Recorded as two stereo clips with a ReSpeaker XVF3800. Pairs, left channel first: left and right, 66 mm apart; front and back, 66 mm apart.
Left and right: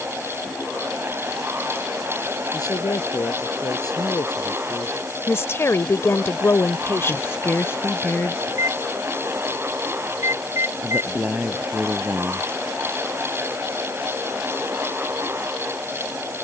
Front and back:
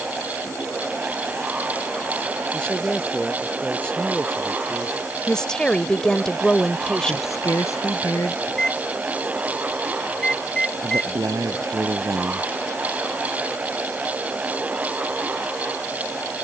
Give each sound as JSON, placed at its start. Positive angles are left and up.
{"t": 2.5, "sound": "a man speaking", "azimuth_deg": 80}
{"t": 5.3, "sound": "a woman speaking", "azimuth_deg": 75}
{"t": 7.1, "sound": "a woman speaking", "azimuth_deg": 35}
{"t": 8.5, "sound": "a microwave", "azimuth_deg": -75}
{"t": 10.8, "sound": "a man speaking", "azimuth_deg": -155}